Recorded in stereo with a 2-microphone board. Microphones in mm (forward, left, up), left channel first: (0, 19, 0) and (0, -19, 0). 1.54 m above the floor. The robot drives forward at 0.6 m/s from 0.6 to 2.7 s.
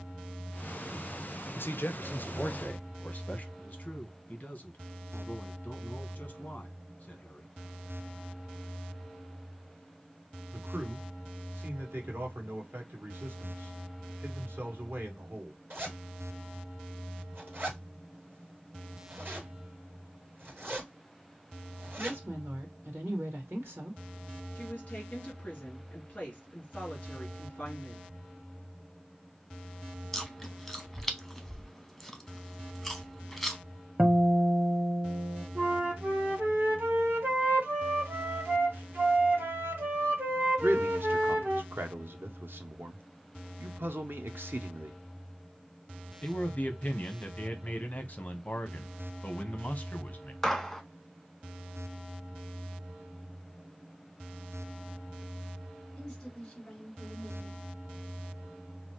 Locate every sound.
1.6 s a man speaking: 75° left (ahead or behind), 0.6 m; by 3.5 s 45° left (ahead or behind), 0.9 m
3.6 s a man speaking: 40° left (ahead or behind), 1.4 m
10.5 s a man speaking: 75° right (ahead or behind), 1.3 m
15.7 s a zipper: 70° right (ahead or behind), 2 m
22.0 s a woman speaking: 75° right (ahead or behind), 1.6 m
24.6 s a woman speaking: 40° left (ahead or behind), 2.5 m
30.1 s chewing: 5° left (ahead or behind), 0.8 m
34.0 s a guitar: 30° right (ahead or behind), 0.7 m
35.5 s a flute: 75° right (ahead or behind), 1.1 m
40.6 s a man speaking: 75° right (ahead or behind), 0.8 m
46.2 s a man speaking: 45° left (ahead or behind), 0.9 m
50.4 s a gunshot: 5° left (ahead or behind), 0.8 m
56.0 s a woman speaking: 10° left (ahead or behind), 2.5 m